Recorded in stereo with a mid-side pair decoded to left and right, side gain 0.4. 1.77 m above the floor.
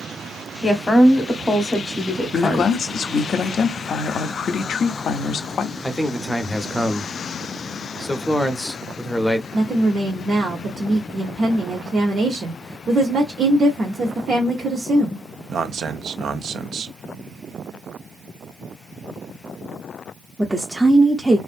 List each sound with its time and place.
0.6 s a woman speaking: 25° left, 0.9 m
2.3 s a woman speaking: 65° left, 0.6 m
5.8 s a man speaking: 15° left, 0.7 m
9.5 s a woman speaking: 55° right, 1.0 m
15.5 s a man speaking: 60° right, 0.5 m
20.4 s a woman speaking: 10° right, 0.6 m